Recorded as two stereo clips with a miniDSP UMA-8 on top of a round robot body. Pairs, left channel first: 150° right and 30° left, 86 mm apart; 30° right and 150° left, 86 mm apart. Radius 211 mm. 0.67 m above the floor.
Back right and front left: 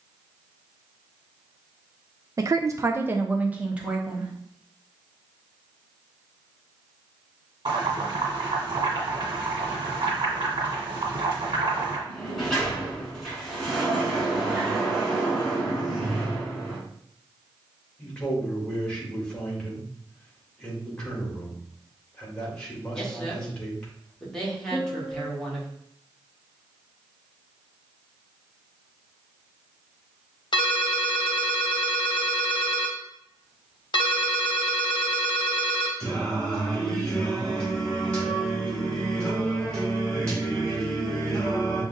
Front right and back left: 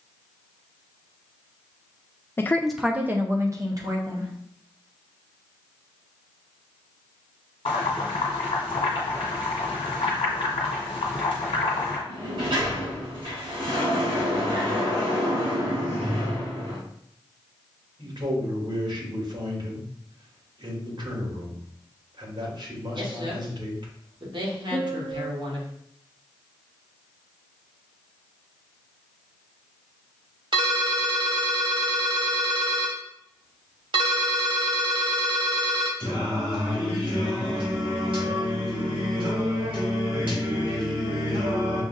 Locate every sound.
2.4 s a woman speaking: 15° left, 0.6 m; by 4.3 s 110° left, 1.3 m
7.7 s boiling: 5° right, 1.5 m
12.1 s a sliding door: 120° left, 1.4 m
18.0 s a man speaking: 130° left, 2 m
22.9 s a man speaking: 125° left, 1.7 m
24.7 s a piano: 110° left, 2.5 m
30.5 s a ringtone: 175° left, 0.7 m
36.0 s singing: 130° left, 2.5 m